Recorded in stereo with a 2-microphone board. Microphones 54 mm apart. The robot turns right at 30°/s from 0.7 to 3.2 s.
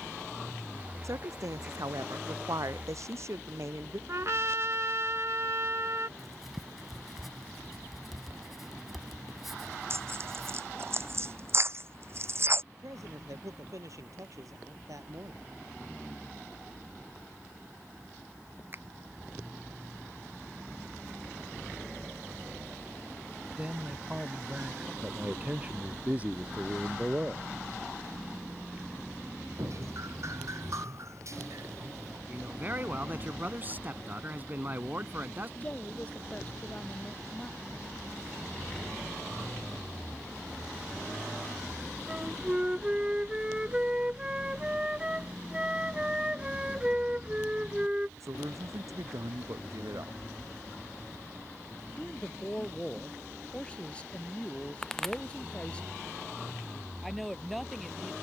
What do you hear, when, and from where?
1.0 s a woman speaking: 120° right; by 4.0 s 55° right
4.1 s a trumpet: 55° right (ahead or behind)
6.2 s writing: 5° right (ahead or behind)
9.9 s tearing paper: 50° right (ahead or behind)
12.7 s a man speaking: 65° right (ahead or behind)
18.7 s a finger snap: 40° right (ahead or behind)
23.6 s a man speaking: 20° right (ahead or behind)
25.0 s a man speaking: 25° right (ahead or behind)
29.6 s dripping: 55° right (ahead or behind)
32.3 s a man speaking: 30° right (ahead or behind)
35.6 s a woman speaking: 25° left (ahead or behind)
42.1 s a flute: 20° right (ahead or behind)
48.2 s a man speaking: 65° right (ahead or behind)
52.0 s a man speaking: 20° left (ahead or behind)
54.8 s a pop: 5° left (ahead or behind)
57.0 s a woman speaking: centre (ahead or behind)